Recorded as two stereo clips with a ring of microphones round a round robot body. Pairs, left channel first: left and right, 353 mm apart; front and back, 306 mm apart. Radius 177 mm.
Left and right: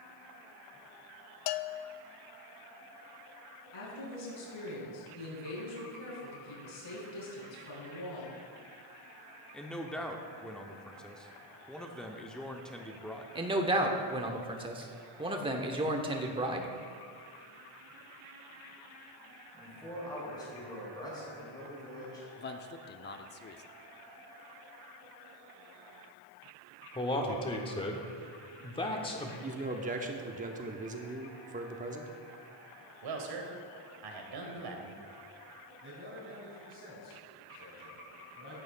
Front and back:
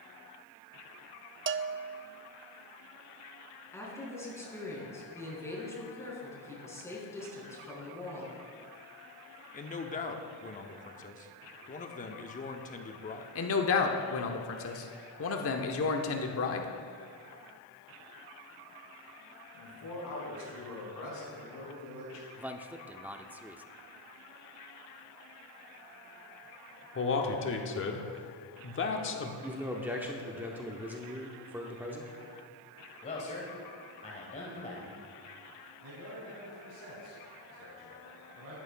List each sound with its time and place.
1.5 s a bell: 125° left, 0.5 m
3.7 s a woman speaking: 80° left, 4.5 m
9.5 s a man speaking: 5° left, 0.8 m
13.3 s a man speaking: 20° right, 1.0 m
19.5 s a man speaking: 10° left, 4.5 m
22.4 s a man speaking: 100° left, 0.7 m
26.9 s a man speaking: 20° left, 1.2 m
29.4 s a man speaking: 105° right, 0.9 m
33.0 s a man speaking: 70° right, 1.9 m
35.8 s a man speaking: 155° right, 3.5 m